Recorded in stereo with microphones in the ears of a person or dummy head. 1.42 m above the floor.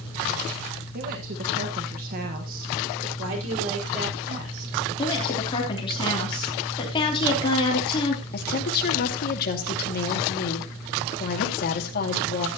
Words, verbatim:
They went to the carpenter's house. Why do you like that test? He went to the carpenter's house, but found he had gone out of town. As temperature must be adjusted to man's need, climate satisfied to walk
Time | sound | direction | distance
0.9 | a woman speaking | 50° right (ahead or behind) | 1.5 m
3.2 | a woman speaking | 75° right (ahead or behind) | 5 m
5.0 | a woman speaking | 25° left (ahead or behind) | 3 m
8.3 | a woman speaking | 50° left (ahead or behind) | 2 m